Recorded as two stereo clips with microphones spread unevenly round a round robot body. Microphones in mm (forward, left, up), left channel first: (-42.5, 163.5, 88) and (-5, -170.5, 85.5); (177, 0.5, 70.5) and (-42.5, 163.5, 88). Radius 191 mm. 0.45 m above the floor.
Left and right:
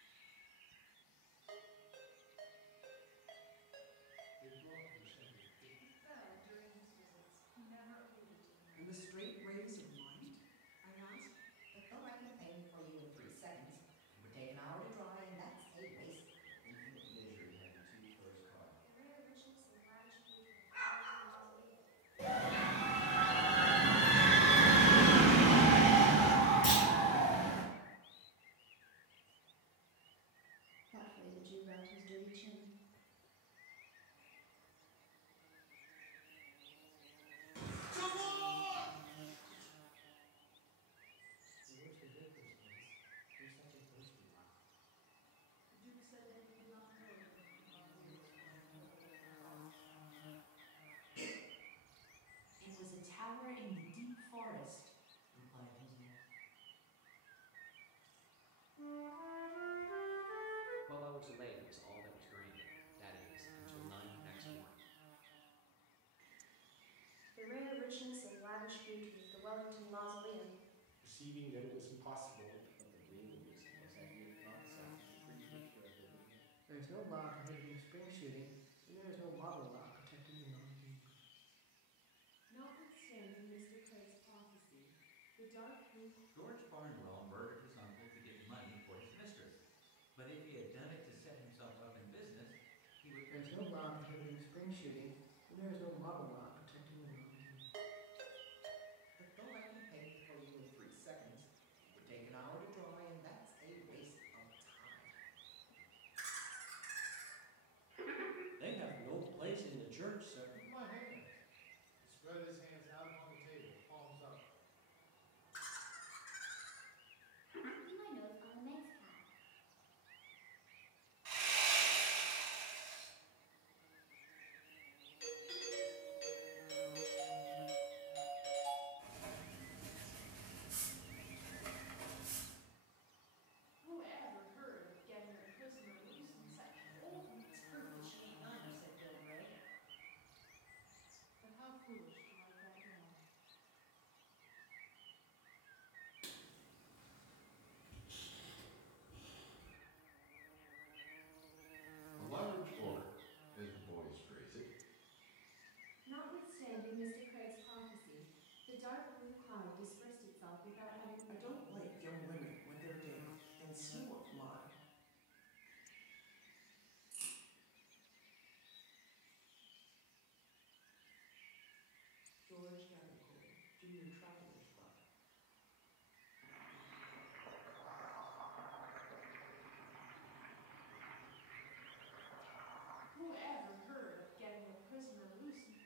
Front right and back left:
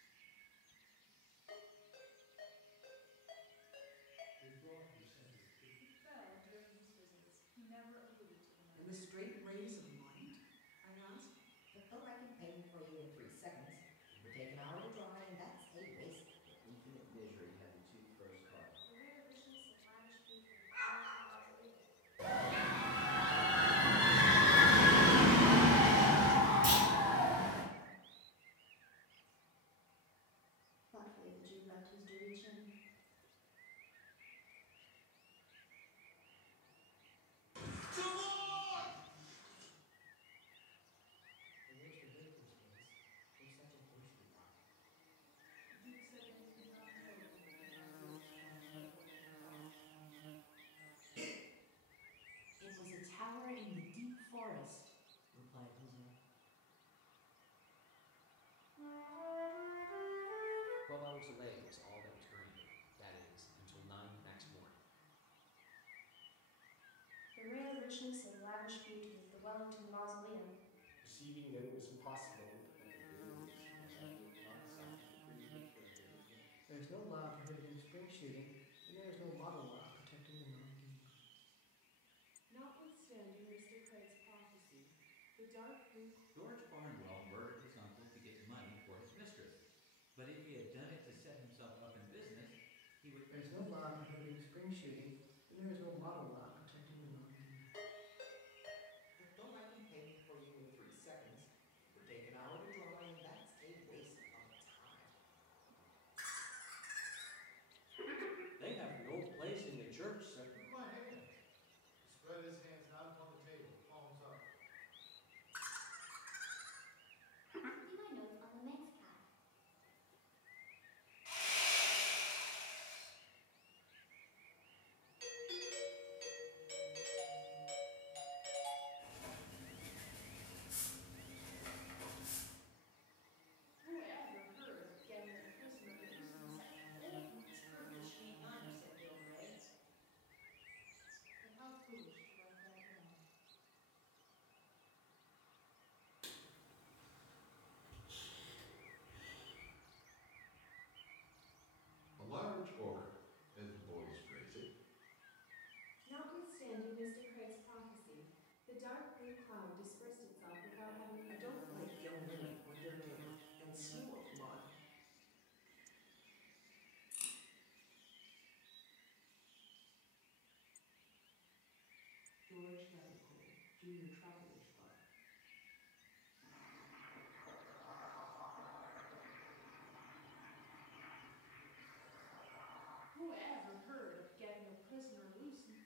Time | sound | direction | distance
1.5 | a ringtone | 60° right | 1.4 m
4.4 | a man speaking | 90° right | 1.4 m
5.8 | a woman speaking | 115° left | 1.5 m
8.8 | a woman speaking | 120° left | 0.9 m
11.7 | a man speaking | 40° right | 1.8 m
16.4 | a man speaking | 120° left | 1.8 m
18.8 | a woman speaking | 30° right | 1.2 m
20.7 | an explosion | 140° left | 1.8 m
22.2 | a scream | 160° left | 1.2 m
26.6 | a clunk | 145° left | 1.8 m
30.9 | a woman speaking | 90° right | 0.8 m
37.5 | a shout | 150° left | 1.8 m
41.7 | a man speaking | 60° right | 1.2 m
45.7 | a woman speaking | 170° right | 1.8 m
51.2 | a gasp | 110° left | 1.4 m
52.6 | a man speaking | 120° left | 1.7 m
58.8 | a flute | 150° left | 0.9 m
60.9 | a man speaking | straight ahead | 0.7 m
67.4 | a woman speaking | 5° right | 0.9 m
71.0 | a man speaking | 55° right | 1.1 m
72.8 | a man speaking | 120° right | 0.8 m
76.7 | a man speaking | 15° right | 0.7 m
82.5 | a woman speaking | 120° left | 1.0 m
86.3 | a man speaking | 95° left | 1.2 m
93.3 | a man speaking | 155° left | 2.0 m
97.7 | a ringtone | 100° right | 1.3 m
99.2 | a man speaking | 75° right | 1.0 m
106.2 | laughter | 145° right | 1.0 m
108.6 | a man speaking | 125° right | 0.9 m
110.5 | a man speaking | 150° left | 1.9 m
115.5 | laughter | 55° left | 0.8 m
117.8 | a woman speaking | 135° left | 1.0 m
121.2 | sawing | 105° right | 1.5 m
125.2 | a doorbell | 110° left | 1.4 m
129.0 | writing | 55° right | 1.0 m
133.8 | a woman speaking | 170° right | 1.6 m
137.5 | a man speaking | 150° left | 1.7 m
141.4 | a woman speaking | 155° left | 1.9 m
146.2 | writing | 155° left | 1.5 m
152.2 | a man speaking | 170° left | 1.1 m
156.1 | a woman speaking | 65° right | 1.3 m
161.3 | a woman speaking | 170° left | 1.1 m
167.1 | a crack | 10° right | 0.9 m
172.5 | a woman speaking | straight behind | 1.5 m
176.4 | boiling | 120° right | 0.7 m
183.1 | a woman speaking | 120° left | 1.4 m